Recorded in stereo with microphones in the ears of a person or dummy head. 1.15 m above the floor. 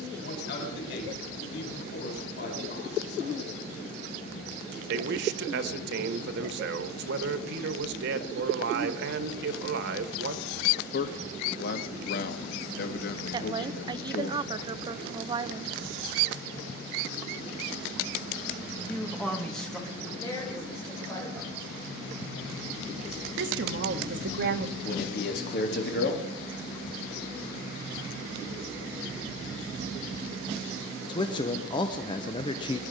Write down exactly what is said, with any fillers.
Out of the gate, even forced by the odds. They wished to ascertain for themselves whether Peter was dead or alive, and if alive, what? Clerk last round, evidently. At length, I even offered her personal violence. Huge army struck. There is Mister Clutterbuck. Mister Molly was the ground. Would it be as clear to the girl? Switzerland also has another chief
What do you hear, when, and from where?
0.2 s a man speaking: 65° left (ahead or behind), 4 m
4.9 s a man speaking: 60° right (ahead or behind), 1.3 m
10.9 s a man speaking: 55° left (ahead or behind), 1.3 m
13.3 s a woman speaking: 35° right (ahead or behind), 0.7 m
18.9 s a man speaking: 5° right (ahead or behind), 1.8 m
20.2 s a woman speaking: 10° left (ahead or behind), 5.5 m
23.4 s a woman speaking: 65° right (ahead or behind), 1.3 m
24.8 s a man speaking: 50° left (ahead or behind), 2.5 m
31.1 s a man speaking: 20° left (ahead or behind), 0.8 m